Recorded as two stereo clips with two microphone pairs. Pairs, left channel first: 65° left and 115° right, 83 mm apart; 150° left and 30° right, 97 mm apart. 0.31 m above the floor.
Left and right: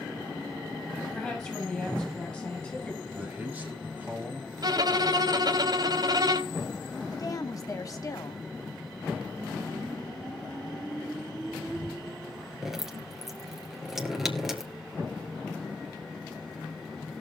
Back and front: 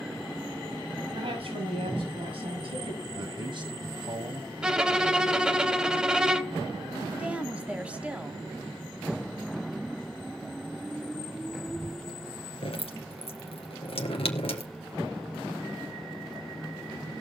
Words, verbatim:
Perhaps when he asks about scientific. The Haste poem. Dan was there still.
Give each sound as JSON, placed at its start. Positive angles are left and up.
{"t": 1.1, "sound": "a woman speaking", "azimuth_deg": -20, "distance_m": 8.5}
{"t": 3.1, "sound": "a man speaking", "azimuth_deg": -50, "distance_m": 2.5}
{"t": 4.6, "sound": "a violin", "azimuth_deg": -110, "distance_m": 1.0}
{"t": 7.1, "sound": "a woman speaking", "azimuth_deg": 40, "distance_m": 2.0}
{"t": 12.6, "sound": "dripping", "azimuth_deg": 160, "distance_m": 1.8}